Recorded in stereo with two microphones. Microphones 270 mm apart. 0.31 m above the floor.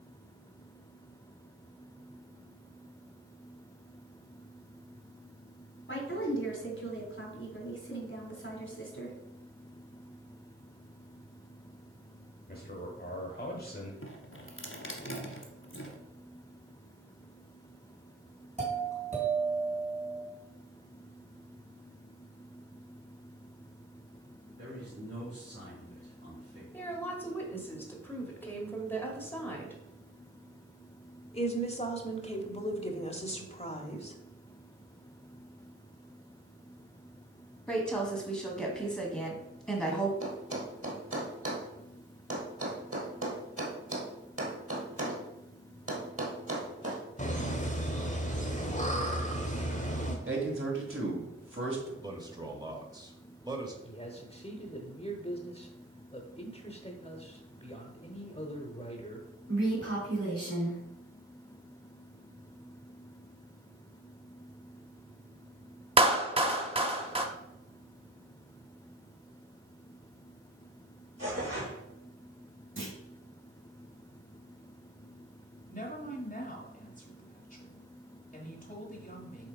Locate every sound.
5.9 s a woman speaking: 50° left (ahead or behind), 2.5 m
12.5 s a man speaking: 40° left (ahead or behind), 1.2 m
14.0 s dripping: 55° left (ahead or behind), 1.1 m
18.6 s a doorbell: 30° right (ahead or behind), 3 m
24.6 s a man speaking: 65° right (ahead or behind), 3 m
26.7 s a woman speaking: 10° left (ahead or behind), 1.4 m
31.3 s a woman speaking: 25° left (ahead or behind), 1.0 m
37.7 s a woman speaking: 5° left (ahead or behind), 1.8 m
40.2 s a thud: 65° right (ahead or behind), 1.6 m
47.2 s laughter: 30° left (ahead or behind), 1.2 m
50.3 s a man speaking: 55° right (ahead or behind), 1.7 m
52.0 s a man speaking: 15° right (ahead or behind), 1.2 m
53.8 s a man speaking: 20° left (ahead or behind), 0.9 m
59.5 s a woman speaking: 60° right (ahead or behind), 4 m
66.0 s a clap: 25° right (ahead or behind), 0.8 m
71.2 s tearing paper: 85° right, 3.5 m
72.8 s a clunk: 55° right (ahead or behind), 1.6 m
75.7 s a woman speaking: 30° left (ahead or behind), 1.2 m